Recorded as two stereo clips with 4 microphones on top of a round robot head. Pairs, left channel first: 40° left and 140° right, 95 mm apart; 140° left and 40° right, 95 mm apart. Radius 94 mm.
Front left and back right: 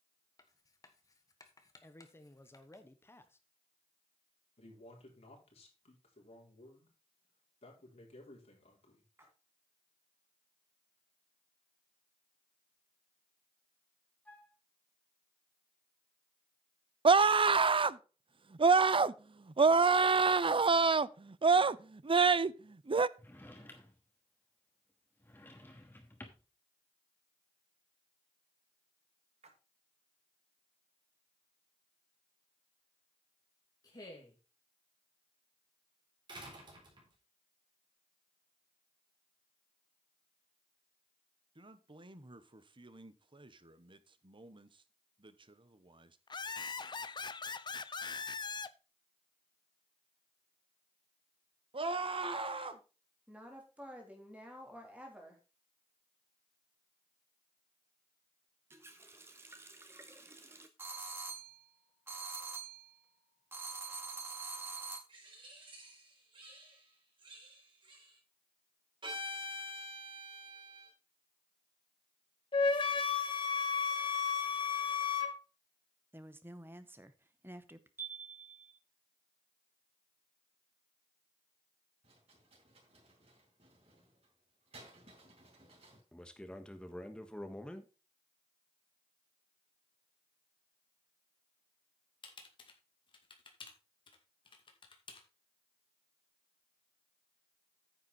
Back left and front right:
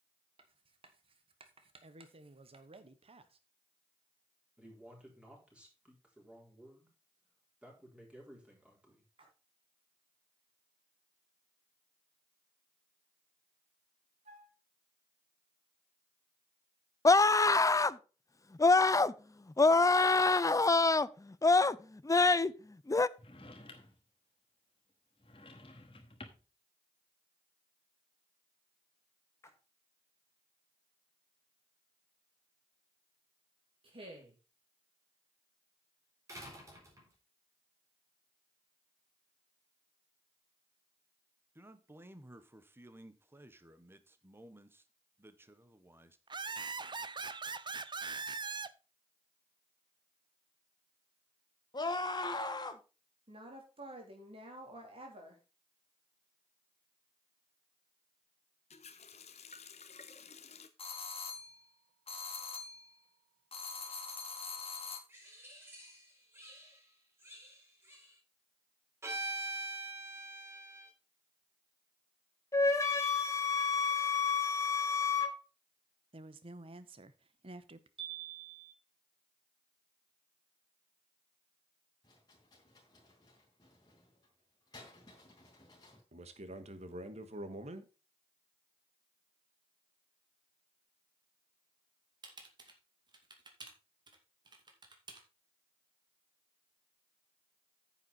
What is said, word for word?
Everything was already past. But he wanted not to speak the wrong word. That would make everything ugly. Ah! Ah! Ah! Ah! Nee! Nee! K. Do not blame her for feeling pleasure amidst moments that should otherwise... Ah! Not a farthing now or ever. There was no answer, and after... I must get onto the veranda for a moment.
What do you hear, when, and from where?
0.4 s writing: 15° right, 1.4 m
1.8 s a man speaking: 25° right, 1.0 m
4.6 s a man speaking: 40° left, 4 m
9.2 s a splash: 75° right, 2.5 m
14.2 s a flute: 40° right, 2.5 m
17.1 s a scream: 165° right, 0.5 m
23.2 s a drawer: 110° left, 1.1 m
29.4 s a splash: 155° right, 1.4 m
33.8 s a woman speaking: 10° right, 2.5 m
36.3 s a door slam: 100° right, 4 m
41.5 s a man speaking: 105° right, 1.0 m
46.3 s laughter: straight ahead, 0.7 m
51.7 s a scream: 170° right, 1.4 m
53.3 s a woman speaking: 65° right, 3.5 m
58.7 s a running tap: 155° left, 0.6 m
60.8 s a doorbell: 155° left, 2 m
65.1 s a bird: 105° right, 6 m
69.0 s a violin: 100° right, 6 m
72.5 s a flute: 80° left, 1.1 m
76.1 s a woman speaking: 70° right, 0.8 m
78.0 s a chime: 70° right, 3 m
82.0 s a rattle: 165° right, 3.5 m
86.1 s a man speaking: 40° right, 1.2 m
92.2 s typing on a keyboard: 5° left, 2 m